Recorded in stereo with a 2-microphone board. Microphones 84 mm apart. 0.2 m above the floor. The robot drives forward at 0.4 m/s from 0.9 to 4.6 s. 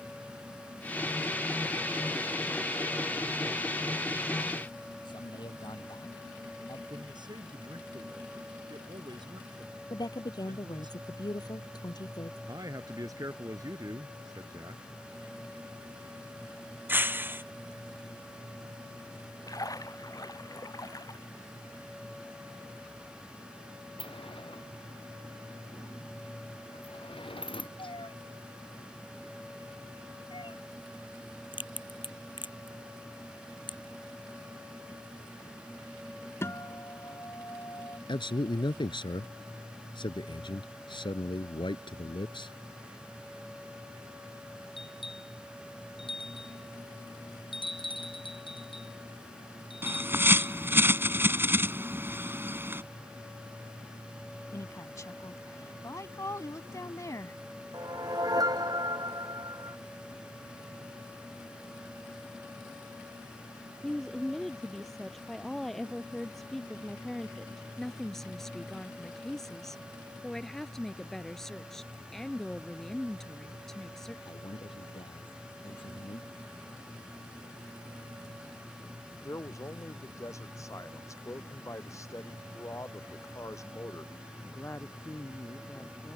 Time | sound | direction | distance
5.0 | a man speaking | 55° left (ahead or behind) | ?
6.9 | a man speaking | 60° right (ahead or behind) | ?
9.9 | a woman speaking | 50° left (ahead or behind) | ?
12.5 | a man speaking | 45° right (ahead or behind) | ?
16.9 | breaking glass | 25° right (ahead or behind) | ?
19.5 | a splash | 45° left (ahead or behind) | ?
24.0 | a sliding door | 85° left | ?
27.8 | a cat meowing | 75° left (ahead or behind) | ?
31.5 | a crack | 65° left (ahead or behind) | ?
36.4 | a guitar | 30° left (ahead or behind) | ?
38.1 | a man speaking | 65° left (ahead or behind) | ?
44.8 | a bell | 80° left | ?
49.8 | a bird | 25° right (ahead or behind) | ?
54.5 | a woman speaking | 40° left (ahead or behind) | ?
57.7 | a whoosh | 45° right (ahead or behind) | ?
63.8 | a woman speaking | 5° left (ahead or behind) | ?
67.8 | a woman speaking | 5° left (ahead or behind) | ?
74.2 | a man speaking | 75° left (ahead or behind) | ?
79.2 | a man speaking | 35° left (ahead or behind) | ?
84.4 | a woman speaking | 25° left (ahead or behind) | ?